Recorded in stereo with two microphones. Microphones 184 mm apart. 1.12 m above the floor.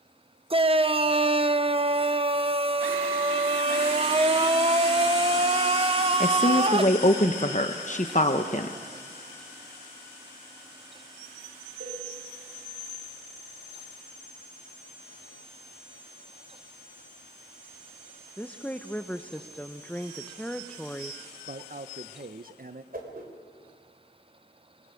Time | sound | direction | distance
0.5 | a shout | 30° right (ahead or behind) | 0.7 m
6.2 | a woman speaking | 45° left (ahead or behind) | 0.9 m
11.8 | a cowbell | 80° right | 9 m
18.4 | a woman speaking | 10° left (ahead or behind) | 0.6 m
21.5 | a man speaking | 50° right (ahead or behind) | 0.7 m
22.9 | a whoosh | 55° right (ahead or behind) | 3 m